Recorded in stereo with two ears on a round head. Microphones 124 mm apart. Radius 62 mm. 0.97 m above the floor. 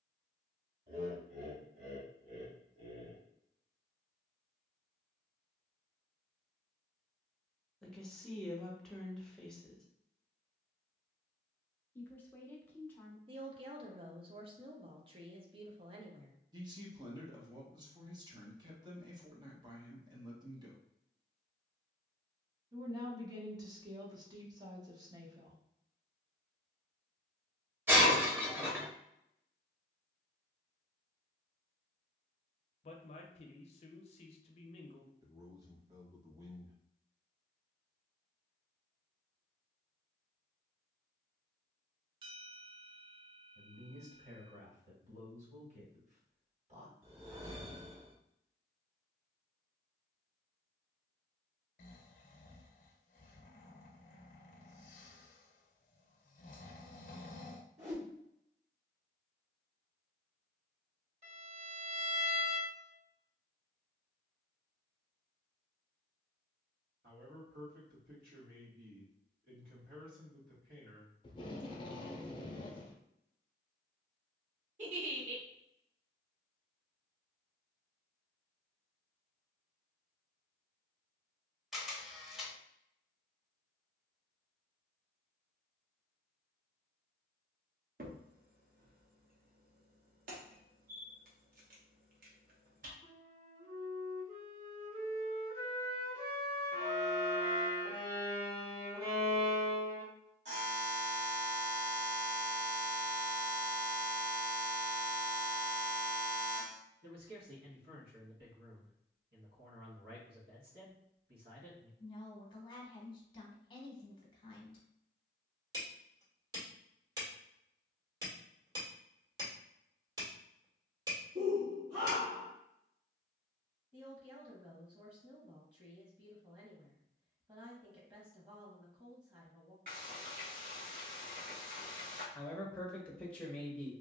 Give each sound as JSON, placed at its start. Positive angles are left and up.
{"t": 0.9, "sound": "laughter", "side_deg": -60, "distance_m": 1.9}
{"t": 7.8, "sound": "a woman speaking", "side_deg": 5, "distance_m": 0.9}
{"t": 11.9, "sound": "a woman speaking", "side_deg": 15, "distance_m": 0.6}
{"t": 13.3, "sound": "a woman speaking", "side_deg": -40, "distance_m": 0.7}
{"t": 16.5, "sound": "a man speaking", "side_deg": -30, "distance_m": 0.8}
{"t": 22.7, "sound": "a woman speaking", "side_deg": -30, "distance_m": 0.8}
{"t": 27.9, "sound": "breaking glass", "side_deg": -15, "distance_m": 0.7}
{"t": 32.8, "sound": "a man speaking", "side_deg": 45, "distance_m": 0.6}
{"t": 35.2, "sound": "a man speaking", "side_deg": -25, "distance_m": 1.0}
{"t": 42.2, "sound": "a bell", "side_deg": -35, "distance_m": 0.6}
{"t": 43.5, "sound": "a woman speaking", "side_deg": -50, "distance_m": 1.8}
{"t": 47.0, "sound": "a whoosh", "side_deg": -15, "distance_m": 1.8}
{"t": 51.8, "sound": "snoring", "side_deg": 60, "distance_m": 0.7}
{"t": 57.8, "sound": "a whoosh", "side_deg": -60, "distance_m": 1.1}
{"t": 61.2, "sound": "a violin", "side_deg": -50, "distance_m": 1.7}
{"t": 67.0, "sound": "a man speaking", "side_deg": -75, "distance_m": 1.8}
{"t": 71.2, "sound": "tape being pulled", "side_deg": 35, "distance_m": 0.7}
{"t": 74.8, "sound": "a giggle", "side_deg": -55, "distance_m": 1.2}
{"t": 81.7, "sound": "a camera shutter", "side_deg": -5, "distance_m": 0.8}
{"t": 88.0, "sound": "a crack", "side_deg": -65, "distance_m": 0.8}
{"t": 93.0, "sound": "a flute", "side_deg": -50, "distance_m": 1.6}
{"t": 96.7, "sound": "a violin", "side_deg": -40, "distance_m": 1.9}
{"t": 100.5, "sound": "a buzzer", "side_deg": -55, "distance_m": 1.7}
{"t": 107.0, "sound": "a man speaking", "side_deg": -75, "distance_m": 1.6}
{"t": 112.0, "sound": "a woman speaking", "side_deg": 30, "distance_m": 0.9}
{"t": 115.7, "sound": "hammering", "side_deg": -30, "distance_m": 1.5}
{"t": 121.3, "sound": "a shout", "side_deg": -70, "distance_m": 2.0}
{"t": 123.9, "sound": "a woman speaking", "side_deg": -30, "distance_m": 1.1}
{"t": 129.9, "sound": "frying", "side_deg": -60, "distance_m": 1.8}
{"t": 132.3, "sound": "a man speaking", "side_deg": 10, "distance_m": 0.9}